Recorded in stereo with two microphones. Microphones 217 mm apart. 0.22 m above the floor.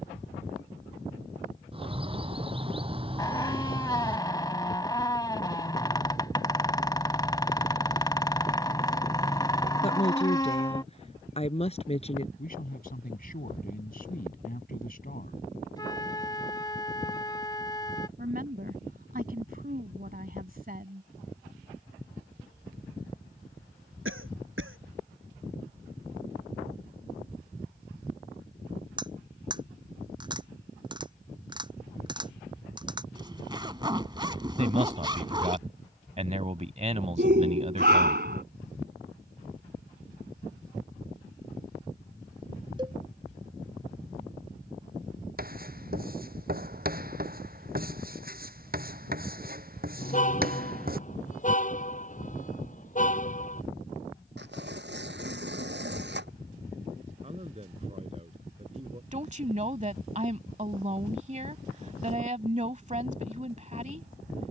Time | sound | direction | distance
1.7 | a bird | 25° right (ahead or behind) | ?
3.2 | a squeak | 20° left (ahead or behind) | ?
9.8 | a woman speaking | 30° left (ahead or behind) | ?
12.4 | a man speaking | 45° left (ahead or behind) | ?
15.8 | a flute | 20° left (ahead or behind) | ?
18.2 | a woman speaking | 45° right (ahead or behind) | ?
24.1 | a cough | 70° right (ahead or behind) | ?
29.0 | cutlery clinking | 20° right (ahead or behind) | ?
33.1 | a zipper | 20° right (ahead or behind) | ?
34.6 | a man speaking | 30° right (ahead or behind) | ?
37.2 | a shout | 50° right (ahead or behind) | ?
42.8 | a cowbell | 20° right (ahead or behind) | ?
45.4 | writing | 45° right (ahead or behind) | ?
50.0 | a car horn | 35° left (ahead or behind) | ?
54.4 | tearing paper | 55° right (ahead or behind) | ?
57.2 | a man speaking | 30° right (ahead or behind) | ?
59.1 | a woman speaking | 30° right (ahead or behind) | ?